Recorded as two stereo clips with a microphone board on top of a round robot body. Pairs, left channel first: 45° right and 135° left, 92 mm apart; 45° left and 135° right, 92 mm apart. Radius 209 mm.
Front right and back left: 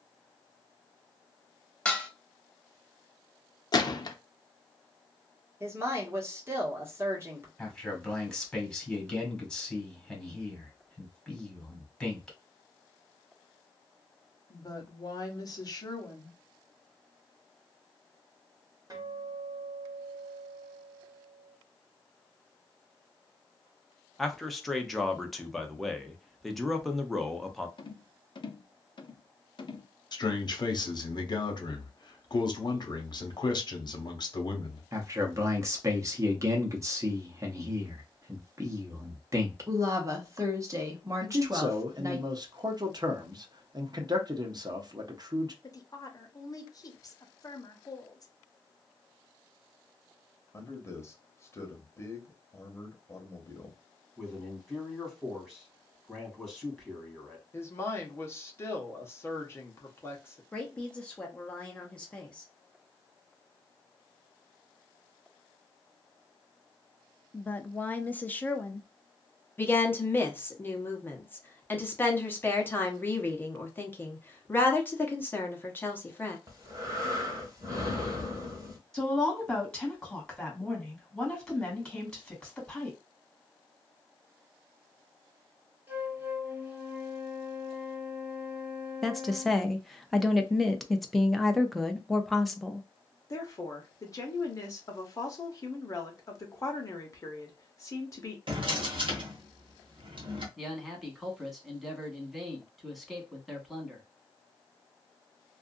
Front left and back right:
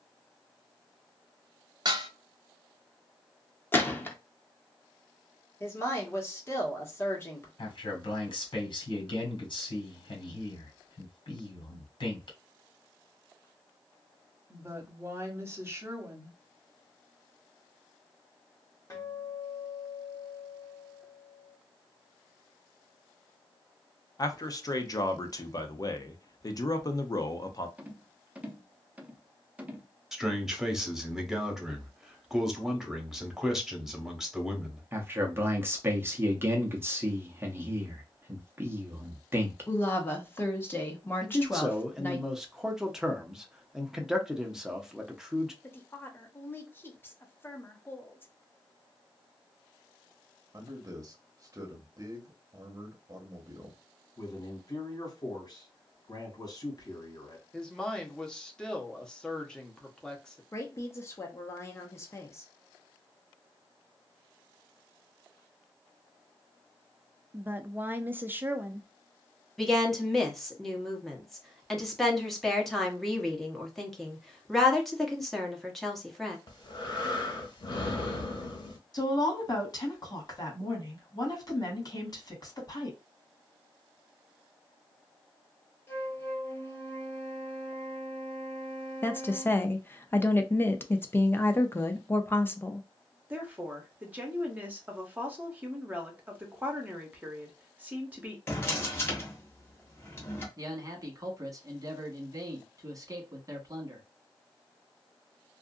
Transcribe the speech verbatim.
His mind was still a surging. After a blank space, he again could see and hear and feel and think. But why Missus Sherwin? After a stray job or two by the way, they drew up in the row upon... Strange faces in the guardroom caused wonderings and questions amongst the women. After a blank space, he again could see and hear and feel and think. Ulava, Thursday, March twelfth. So in night. the most cordial terms, and conducted himself like a true... But the otter only keeps a firmer hold. Under this stood a big armored automobile. With an inferior force, Grant was superior at... His mind was still a surging perplexity. Great beads of sweat were lying on his face. But why Missus Sherwin? Began to miss new movements, and to spend her spare time rereading or thinking, rather to the concern of her Chelsea friend. So along about ten o'clock that morning, one of the men came to fix the pipe. That's to say, I don't admit it's being either good or possible. Therefore, the genuineness of a fossil human relic of the Quaternary period seemed to be... The unhappy culprits endeavored in vain to escape with their plunder.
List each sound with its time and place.
1.9 s dishes clattering: 120° right, 1.0 m
3.7 s a gunshot: 20° right, 0.8 m
5.6 s a woman speaking: 90° left, 1.5 m
7.6 s a man speaking: 35° left, 1.7 m
14.5 s a woman speaking: 80° right, 1.2 m
18.9 s a guitar: 95° left, 1.5 m
24.2 s a man speaking: 40° left, 1.0 m
27.8 s a rattle: 60° right, 0.7 m
30.1 s a man speaking: 50° right, 1.2 m
34.9 s a man speaking: 170° left, 0.9 m
39.7 s a woman speaking: 100° left, 1.1 m
41.2 s a man speaking: 140° left, 1.0 m
45.6 s a woman speaking: 15° right, 1.1 m
50.5 s a man speaking: 95° right, 1.1 m
54.2 s a man speaking: 40° left, 1.9 m
57.5 s a woman speaking: 30° right, 1.2 m
60.5 s a woman speaking: 20° left, 0.9 m
67.3 s a woman speaking: 95° right, 0.7 m
69.6 s a woman speaking: 40° right, 1.2 m
76.5 s breathing: 85° left, 1.2 m
78.9 s a woman speaking: 30° left, 2.0 m
85.9 s a flute: 85° left, 1.3 m
89.0 s a woman speaking: 40° left, 0.8 m
93.3 s a woman speaking: 75° right, 1.1 m
98.5 s a drawer: 110° left, 1.0 m
100.6 s a man speaking: 135° right, 1.5 m